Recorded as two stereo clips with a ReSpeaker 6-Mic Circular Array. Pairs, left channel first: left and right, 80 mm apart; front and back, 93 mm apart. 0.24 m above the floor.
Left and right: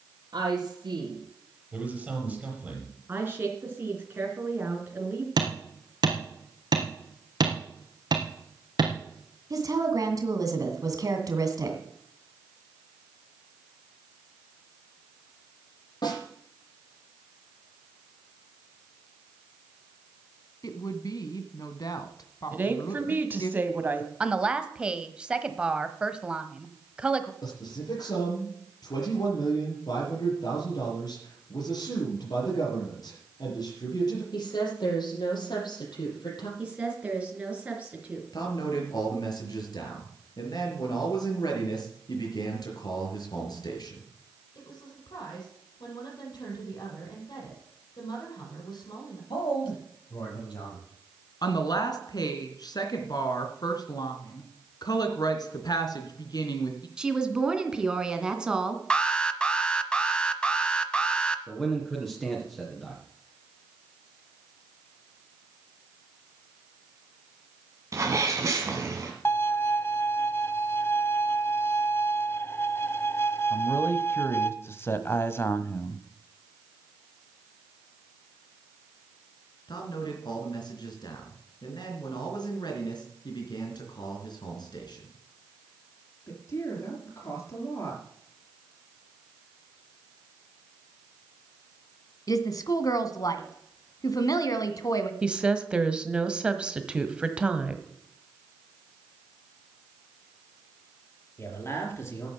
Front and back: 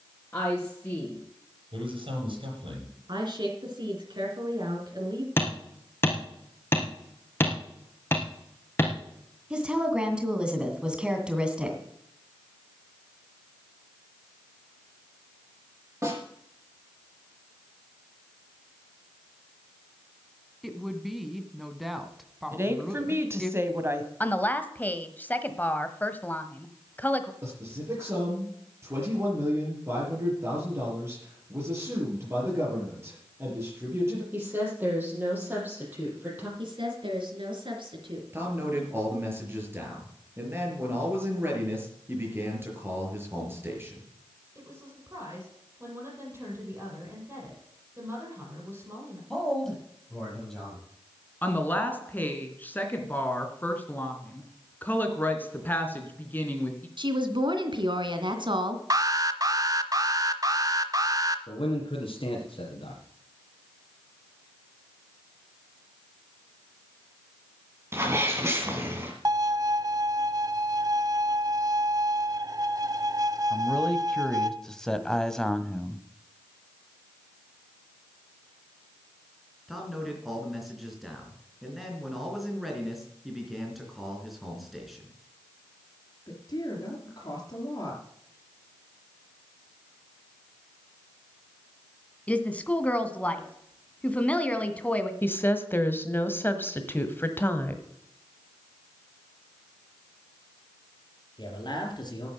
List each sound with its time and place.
0.3 s a woman speaking: 65° right, 4 m
1.7 s a man speaking: 160° right, 6.5 m
3.1 s a woman speaking: 150° right, 3 m
5.4 s hammering: 65° right, 3.5 m
9.5 s a woman speaking: 105° right, 2.5 m
16.0 s a snare drum: 120° left, 7 m
20.6 s a woman speaking: 90° left, 1.6 m
22.5 s a woman speaking: 135° right, 1.8 m
24.2 s a woman speaking: 35° right, 1.2 m
27.4 s a man speaking: 120° left, 6 m
34.3 s a woman speaking: 110° left, 6.5 m
36.6 s a woman speaking: 160° right, 4 m
38.3 s a man speaking: 115° left, 5.5 m
44.5 s a woman speaking: 120° left, 8.5 m
49.3 s a man speaking: 85° left, 6.5 m
51.4 s a woman speaking: 70° left, 2.5 m
57.0 s a woman speaking: 170° right, 2 m
58.9 s an alarm: 160° left, 1.0 m
61.5 s a man speaking: 10° left, 2.5 m
67.9 s a sneeze: 125° right, 2.0 m
69.2 s a violin: 140° left, 0.6 m
73.5 s a man speaking: 80° left, 1.2 m
79.7 s a man speaking: 90° left, 3.5 m
86.3 s a woman speaking: 45° left, 5 m
92.3 s a woman speaking: 70° left, 1.7 m
95.2 s a woman speaking: 30° right, 1.5 m
101.4 s a man speaking: 40° left, 4.5 m